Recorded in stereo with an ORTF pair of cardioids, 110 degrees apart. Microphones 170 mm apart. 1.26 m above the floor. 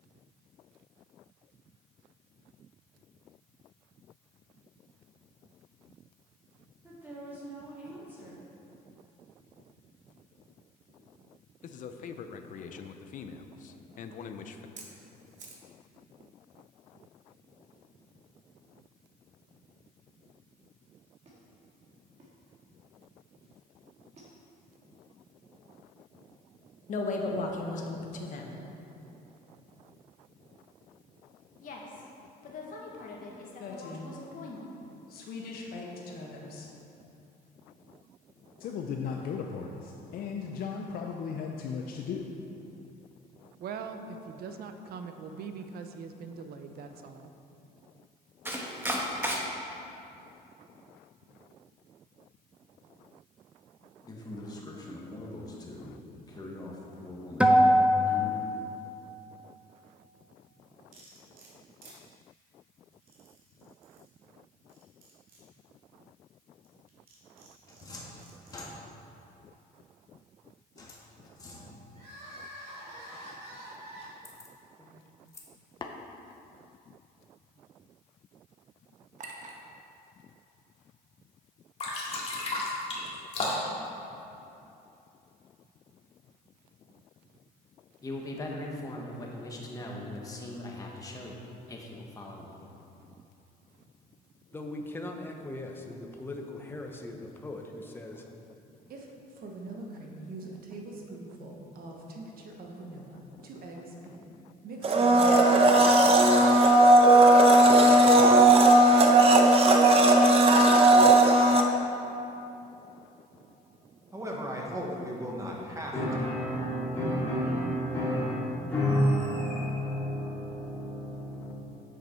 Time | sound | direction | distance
6.8 | a woman speaking | 10° right | 2 m
11.6 | a man speaking | 50° left | 0.6 m
14.8 | a camera shutter | 45° right | 1.1 m
21.2 | a squeak | 40° right | 1.8 m
26.9 | a woman speaking | 50° left | 1.2 m
31.6 | a woman speaking | 55° left | 1.5 m
33.6 | a woman speaking | 70° left | 1.5 m
38.6 | a man speaking | 60° left | 0.6 m
43.6 | a woman speaking | 65° right | 0.6 m
48.5 | chopping | 15° right | 1.0 m
54.1 | a man speaking | 25° left | 1.5 m
57.4 | a guitar | 5° right | 0.6 m
60.9 | cutlery clinking | 60° right | 2 m
67.7 | a cupboard door | 20° left | 1.4 m
72.0 | crying | 40° right | 2.5 m
74.2 | keys jangling | 15° left | 1.0 m
75.8 | tapping | 25° left | 0.7 m
79.2 | a clink | 50° right | 1.1 m
81.8 | dripping | 40° left | 1.8 m
88.0 | a man speaking | 20° left | 1.3 m
94.5 | a man speaking | 15° left | 0.8 m
98.9 | a woman speaking | 60° right | 1.2 m
104.8 | a blender | 35° right | 0.7 m
114.1 | a man speaking | 20° right | 1.3 m
115.9 | a piano | 15° left | 2.5 m